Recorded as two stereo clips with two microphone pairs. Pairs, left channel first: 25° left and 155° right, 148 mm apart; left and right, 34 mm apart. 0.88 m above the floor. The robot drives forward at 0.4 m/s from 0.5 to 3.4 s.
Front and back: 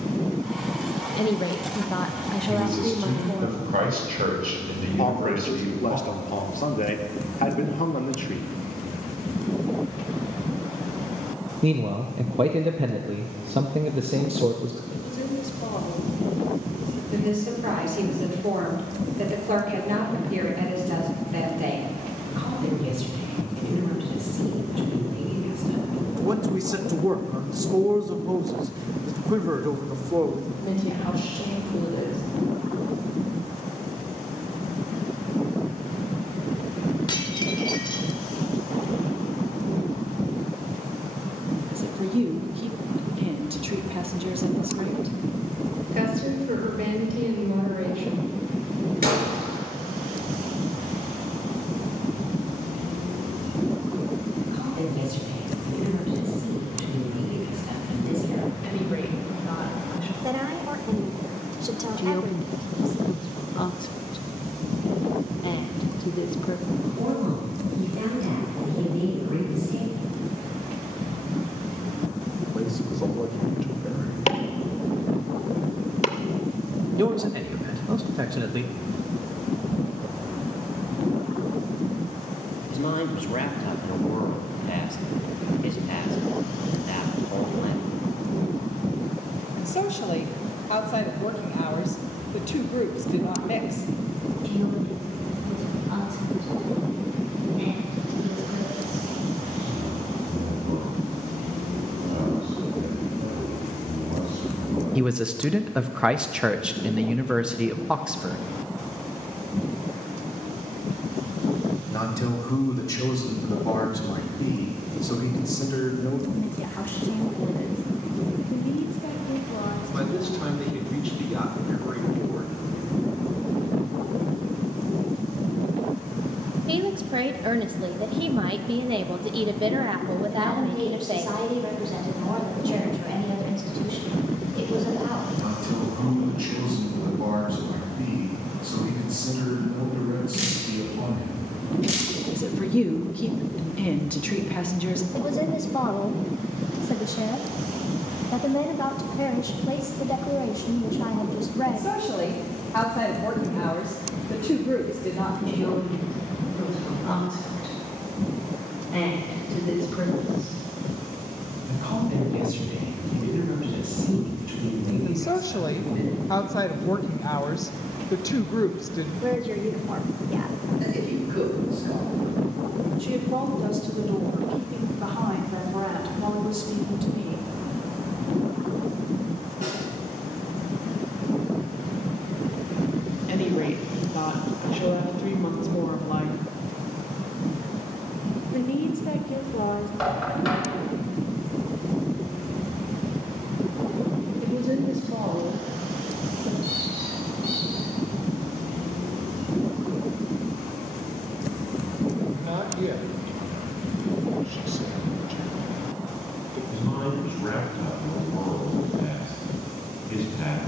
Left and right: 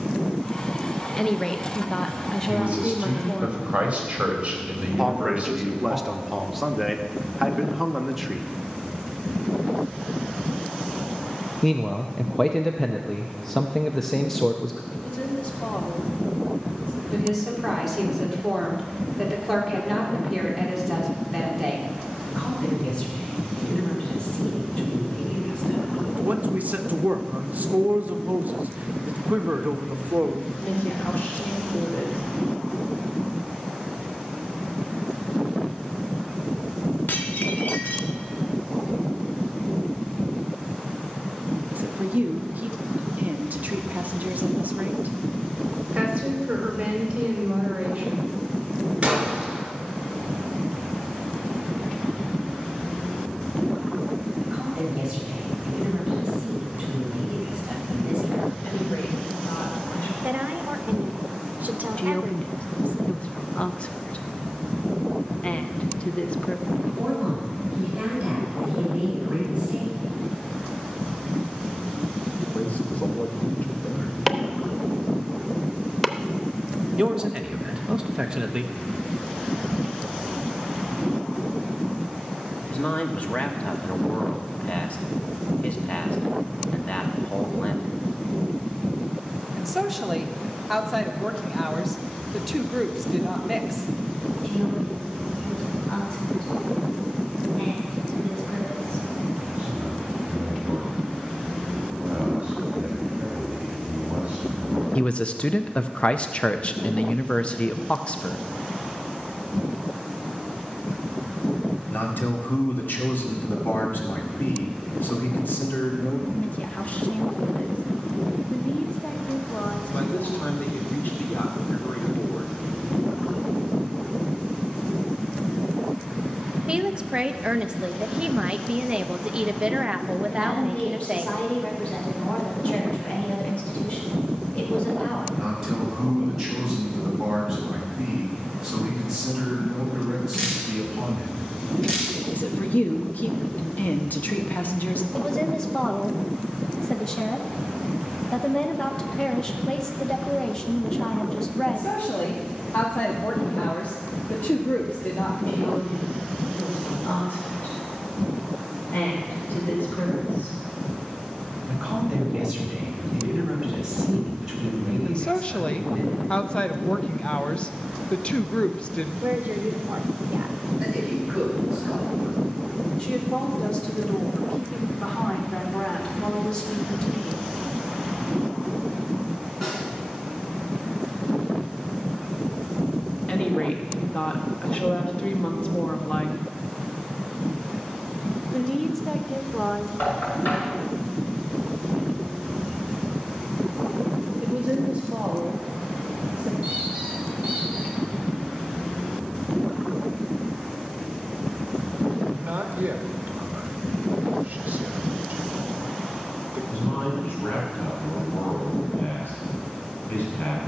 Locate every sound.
1.2 s a woman speaking: 25° left, 0.8 m; by 3.5 s 155° left, 0.8 m
2.5 s a man speaking: 145° right, 3.5 m
5.0 s a man speaking: 5° right, 0.9 m
11.6 s a man speaking: 165° left, 0.6 m
14.9 s a woman speaking: 45° left, 2 m
17.1 s a woman speaking: straight behind, 3 m
22.2 s a woman speaking: 155° left, 6 m
26.1 s a man speaking: 100° right, 1.0 m
30.6 s a woman speaking: 80° left, 3 m
37.1 s dishes clattering: 80° left, 1.1 m
41.7 s a woman speaking: 115° right, 1.1 m
45.9 s a woman speaking: 145° right, 3.5 m
49.0 s breaking glass: 150° right, 4 m
54.4 s a woman speaking: 155° right, 4.5 m
58.6 s a woman speaking: 105° left, 3 m
60.2 s a woman speaking: 95° right, 1.1 m
62.0 s a woman speaking: 65° left, 0.7 m
66.7 s a woman speaking: 150° right, 7 m
72.5 s a man speaking: 110° left, 1.6 m
74.3 s chopping: 10° left, 0.8 m
77.0 s a man speaking: 135° right, 1.0 m
82.7 s a man speaking: 45° left, 1.3 m
89.6 s a woman speaking: straight ahead, 1.1 m
94.4 s a woman speaking: 160° left, 7 m
99.5 s a man speaking: 135° right, 3 m
105.0 s a man speaking: 120° left, 0.6 m
111.9 s a man speaking: 90° left, 2 m
116.3 s a woman speaking: 90° left, 1.2 m
118.5 s a woman speaking: 45° left, 1.5 m
119.9 s a man speaking: 120° left, 2.5 m
126.7 s a woman speaking: 135° right, 0.7 m
130.3 s a woman speaking: 140° left, 3.5 m
135.3 s a man speaking: 170° right, 6.5 m
140.3 s dripping: 165° left, 5 m
142.3 s a woman speaking: 100° left, 1.2 m
145.1 s a woman speaking: 50° left, 0.8 m
151.7 s a woman speaking: 100° left, 1.4 m
155.5 s a woman speaking: 105° left, 3.5 m
161.7 s a woman speaking: 165° right, 5 m
165.1 s a woman speaking: 70° left, 0.7 m
169.2 s a woman speaking: 95° right, 1.0 m
170.8 s a man speaking: 165° right, 7 m
173.0 s a woman speaking: 155° left, 2.5 m
179.6 s a snare drum: 175° left, 4.5 m
183.3 s a woman speaking: 45° left, 1.6 m
188.5 s a woman speaking: 10° left, 1.3 m
190.0 s knocking: 115° left, 6 m
194.4 s a woman speaking: 130° right, 1.3 m
196.6 s a squeak: 150° right, 6 m
202.3 s a man speaking: 120° right, 1.5 m
206.7 s a man speaking: 100° left, 5 m